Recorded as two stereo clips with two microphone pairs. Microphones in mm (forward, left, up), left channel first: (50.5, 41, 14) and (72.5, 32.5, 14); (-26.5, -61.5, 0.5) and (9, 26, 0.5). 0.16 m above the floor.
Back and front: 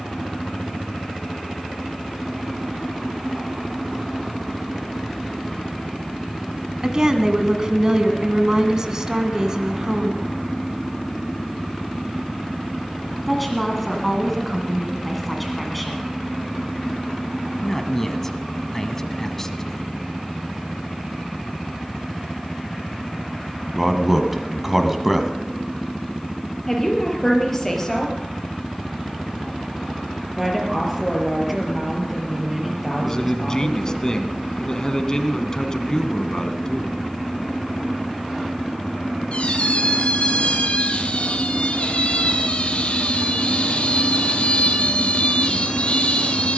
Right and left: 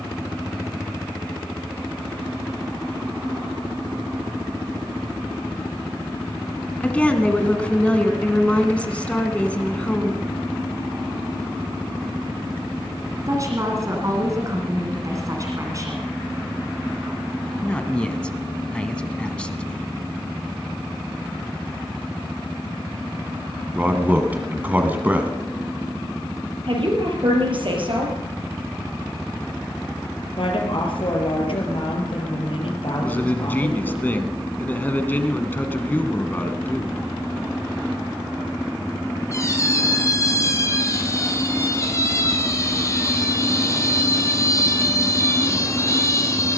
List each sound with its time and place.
6.8 s a woman speaking: 50° right, 1.5 m
13.3 s a woman speaking: 70° left, 1.9 m
17.6 s a man speaking: 160° right, 1.1 m
23.8 s a man speaking: 45° left, 1.3 m
26.7 s a woman speaking: 85° left, 4.5 m
30.4 s a woman speaking: 100° right, 3.5 m
33.0 s a man speaking: 165° right, 1.3 m
39.3 s a squeak: 170° right, 1.8 m